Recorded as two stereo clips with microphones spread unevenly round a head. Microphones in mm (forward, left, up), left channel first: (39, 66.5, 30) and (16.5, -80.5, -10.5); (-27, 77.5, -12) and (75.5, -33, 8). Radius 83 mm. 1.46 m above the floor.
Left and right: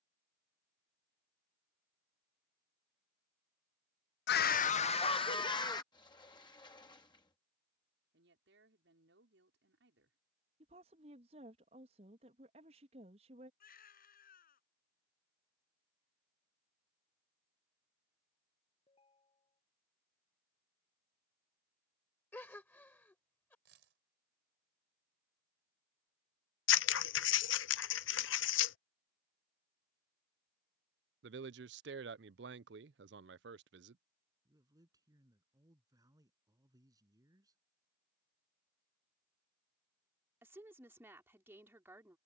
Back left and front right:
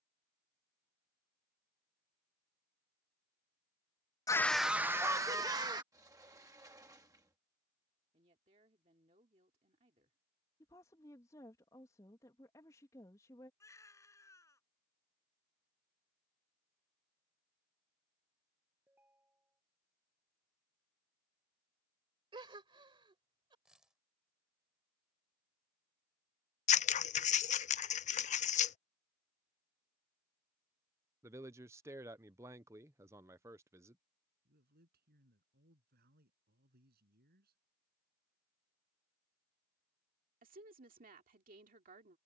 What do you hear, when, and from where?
4.3 s a scream: 70° left; by 5.8 s 15° left
5.9 s a sliding door: 20° left
8.1 s a woman speaking: 100° right
10.6 s a woman speaking: 155° right
13.6 s a baby crying: 60° left
18.9 s a ringtone: 30° left
22.3 s a gasp: 10° left
23.6 s a dropped coin: 130° right
26.7 s scissors: 95° left
31.2 s a man speaking: 120° right
34.5 s a man speaking: 30° right
40.4 s a woman speaking: 20° right